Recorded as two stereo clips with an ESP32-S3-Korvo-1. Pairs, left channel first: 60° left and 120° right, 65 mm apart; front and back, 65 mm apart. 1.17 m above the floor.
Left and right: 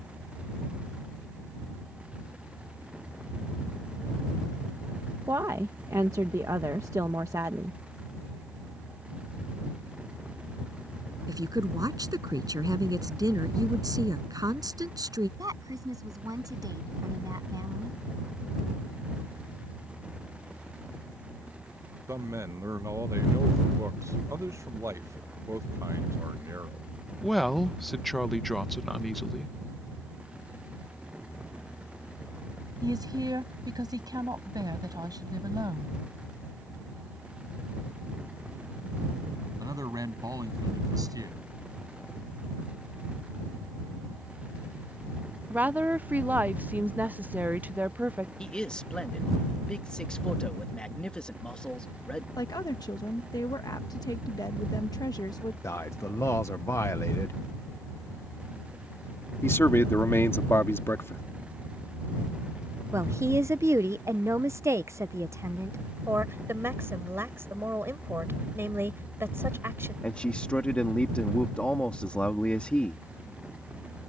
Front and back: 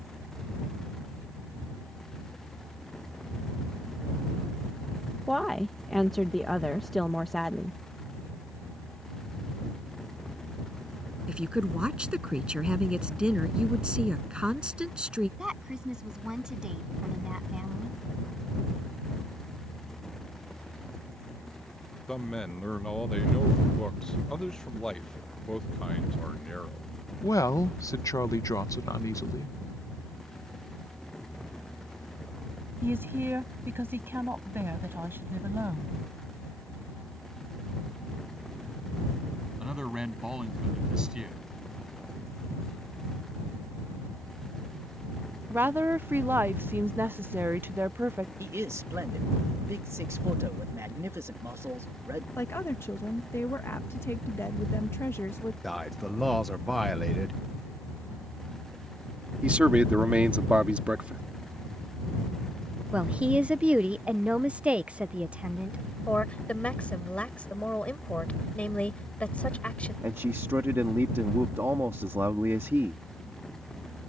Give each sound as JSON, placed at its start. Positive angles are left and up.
{"t": 5.3, "sound": "a woman speaking", "azimuth_deg": -90}
{"t": 11.3, "sound": "a woman speaking", "azimuth_deg": -105}
{"t": 15.4, "sound": "a woman speaking", "azimuth_deg": -100}
{"t": 22.1, "sound": "a man speaking", "azimuth_deg": -80}
{"t": 27.2, "sound": "a woman speaking", "azimuth_deg": -30}
{"t": 32.8, "sound": "a woman speaking", "azimuth_deg": -125}
{"t": 39.6, "sound": "a man speaking", "azimuth_deg": -100}
{"t": 45.5, "sound": "a woman speaking", "azimuth_deg": -165}
{"t": 48.4, "sound": "a man speaking", "azimuth_deg": 135}
{"t": 52.4, "sound": "a woman speaking", "azimuth_deg": 50}
{"t": 55.6, "sound": "a man speaking", "azimuth_deg": 90}
{"t": 59.4, "sound": "a man speaking", "azimuth_deg": 110}
{"t": 62.9, "sound": "a woman speaking", "azimuth_deg": -115}
{"t": 66.1, "sound": "a woman speaking", "azimuth_deg": -70}
{"t": 70.0, "sound": "a man speaking", "azimuth_deg": 130}